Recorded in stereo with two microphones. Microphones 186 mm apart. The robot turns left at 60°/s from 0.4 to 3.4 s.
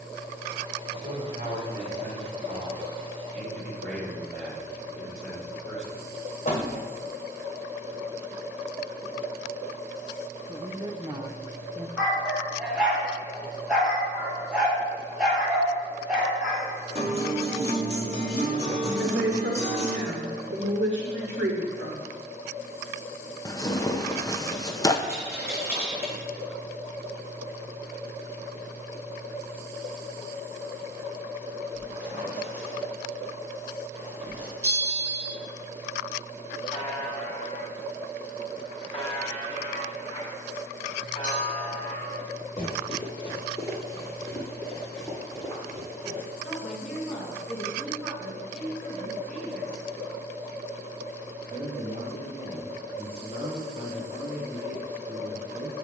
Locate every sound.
0.9 s a man speaking: 35° right, 3 m; by 6.1 s 175° left, 3 m
6.5 s a door slam: 40° left (ahead or behind), 1.3 m
10.5 s a woman speaking: 20° right (ahead or behind), 0.5 m
12.0 s a dog barking: centre (ahead or behind), 2.5 m
16.9 s a guitar: 35° right (ahead or behind), 2 m
19.0 s a woman speaking: 80° right, 1.6 m
23.4 s tearing paper: 20° left (ahead or behind), 0.5 m
25.1 s a dropped coin: 15° right (ahead or behind), 1.9 m
31.7 s a squeak: 10° right (ahead or behind), 2 m
34.6 s a bell: 15° right (ahead or behind), 1.2 m
36.7 s a buzzer: 30° left (ahead or behind), 1.0 m
41.2 s a bell: 45° left (ahead or behind), 0.9 m
42.6 s running footsteps: 35° left (ahead or behind), 1.5 m; by 46.2 s 5° right (ahead or behind), 2.5 m
46.5 s a woman speaking: 5° left (ahead or behind), 1.2 m
51.5 s a man speaking: 25° right (ahead or behind), 1.1 m